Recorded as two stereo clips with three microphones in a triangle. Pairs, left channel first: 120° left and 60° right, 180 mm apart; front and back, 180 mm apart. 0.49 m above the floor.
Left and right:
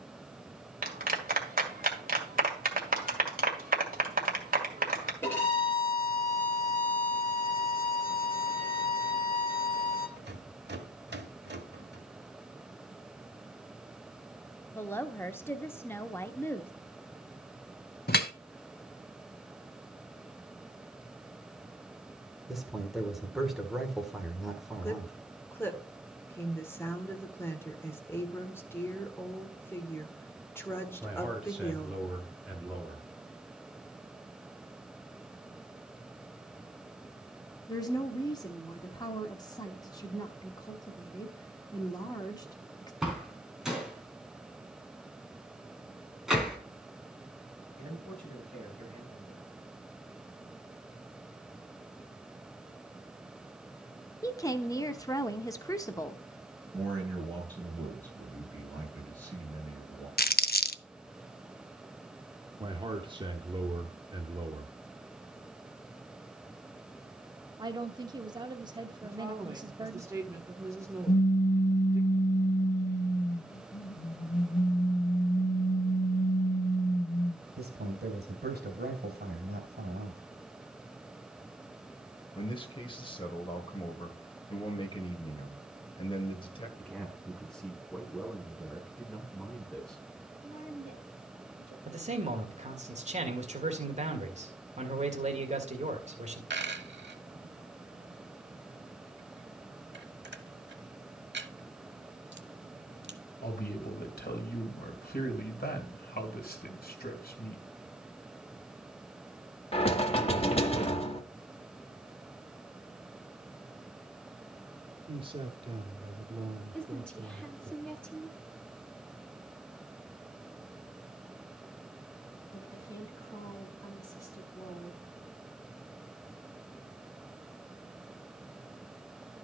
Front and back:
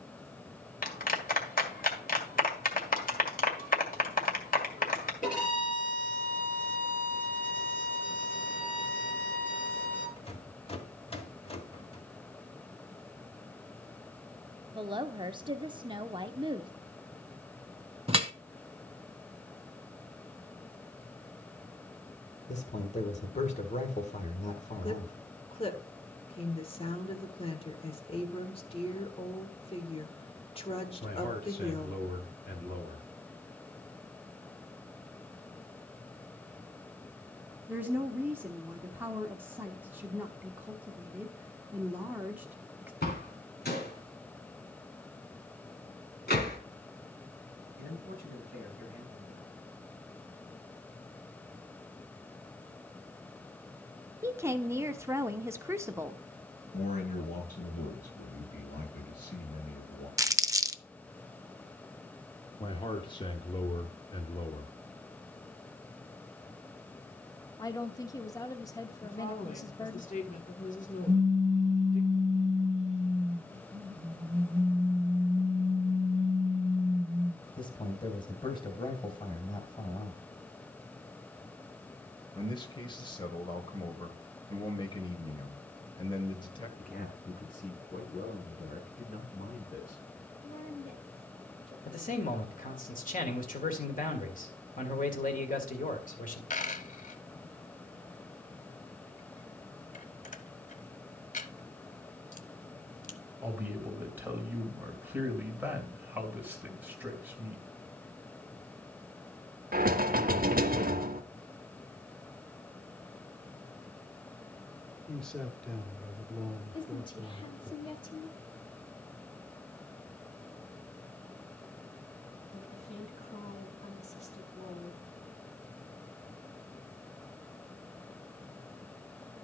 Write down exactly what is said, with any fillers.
Below her stood the Snow White Moose. At this point, there was a burst of rifle fire not far clip, off. Clip came the sound of the planter as Abram's dear old figure trudged My up heart the hill. Lower and lower. There is no reason why the power of sight should not be cultivated, enlarged. He came near throwing his crucible. More in your walks in the woods will you be likely to see many of the walks. My heart sank lower and lower. I don't think he was out of his head for a minute, Missus Bird. The statement of Missus Miller. At this point, there was a burst of rifle fire not far off. When this case is settled, I'll come over, and we'll make an evening of it. And then the detective, Cat, who could see quite well in the dark, did not mind this. At the same moment, Constance Channing was traversing the Boundaries, on her way to Lady Augusta York's, where she... I'll be able to tell you more clearly then how this thing strikes me. He sat down by the glowing Isn't he handsome, Yeti? With the faint cry of unassisted woe,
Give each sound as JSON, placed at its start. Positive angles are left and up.
{"t": 0.8, "sound": "a clap", "azimuth_deg": -30, "distance_m": 2.0}
{"t": 5.2, "sound": "a violin", "azimuth_deg": 40, "distance_m": 6.5}
{"t": 10.2, "sound": "a rattle", "azimuth_deg": -55, "distance_m": 1.2}
{"t": 14.8, "sound": "a woman speaking", "azimuth_deg": 180, "distance_m": 0.7}
{"t": 18.1, "sound": "dripping", "azimuth_deg": 130, "distance_m": 0.7}
{"t": 22.5, "sound": "a man speaking", "azimuth_deg": 25, "distance_m": 2.0}
{"t": 24.8, "sound": "a woman speaking", "azimuth_deg": 45, "distance_m": 1.4}
{"t": 31.0, "sound": "a man speaking", "azimuth_deg": 25, "distance_m": 2.5}
{"t": 37.7, "sound": "a woman speaking", "azimuth_deg": 120, "distance_m": 1.3}
{"t": 43.0, "sound": "a door slam", "azimuth_deg": 25, "distance_m": 3.0}
{"t": 47.8, "sound": "a man speaking", "azimuth_deg": 35, "distance_m": 6.0}
{"t": 54.2, "sound": "a woman speaking", "azimuth_deg": 135, "distance_m": 0.7}
{"t": 56.7, "sound": "a man speaking", "azimuth_deg": 40, "distance_m": 6.5}
{"t": 60.2, "sound": "crumpling", "azimuth_deg": 110, "distance_m": 0.6}
{"t": 62.6, "sound": "a man speaking", "azimuth_deg": -30, "distance_m": 1.0}
{"t": 67.6, "sound": "a woman speaking", "azimuth_deg": -40, "distance_m": 0.8}
{"t": 69.0, "sound": "a woman speaking", "azimuth_deg": 5, "distance_m": 1.6}
{"t": 71.1, "sound": "a pop", "azimuth_deg": 130, "distance_m": 1.0}
{"t": 77.6, "sound": "a man speaking", "azimuth_deg": -60, "distance_m": 2.0}
{"t": 82.3, "sound": "a man speaking", "azimuth_deg": 60, "distance_m": 1.8}
{"t": 86.8, "sound": "a man speaking", "azimuth_deg": 35, "distance_m": 4.5}
{"t": 90.4, "sound": "a woman speaking", "azimuth_deg": 60, "distance_m": 5.0}
{"t": 91.8, "sound": "a man speaking", "azimuth_deg": -20, "distance_m": 2.0}
{"t": 96.5, "sound": "a dropped coin", "azimuth_deg": -50, "distance_m": 1.0}
{"t": 103.4, "sound": "a man speaking", "azimuth_deg": 100, "distance_m": 2.5}
{"t": 109.7, "sound": "knocking", "azimuth_deg": 165, "distance_m": 0.8}
{"t": 115.1, "sound": "a man speaking", "azimuth_deg": -85, "distance_m": 1.1}
{"t": 116.7, "sound": "a woman speaking", "azimuth_deg": 40, "distance_m": 1.4}
{"t": 122.5, "sound": "a woman speaking", "azimuth_deg": 50, "distance_m": 4.0}